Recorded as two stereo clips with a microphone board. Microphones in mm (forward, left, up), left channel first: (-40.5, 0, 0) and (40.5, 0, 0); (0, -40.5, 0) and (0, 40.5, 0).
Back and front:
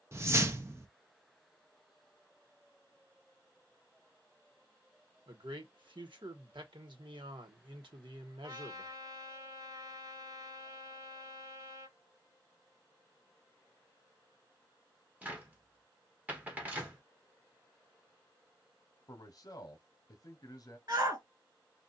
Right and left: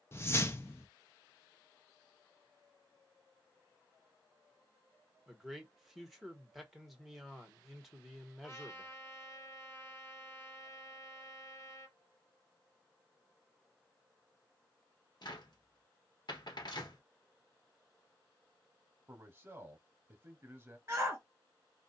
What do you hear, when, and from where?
0.1 s a whoosh: 45° right, 0.6 m
5.3 s a man speaking: 5° left, 1.2 m
8.4 s a trumpet: 30° right, 1.7 m
15.2 s a cupboard door: 70° right, 1.2 m
19.1 s a man speaking: 150° left, 0.9 m
20.9 s a shout: 35° left, 1.5 m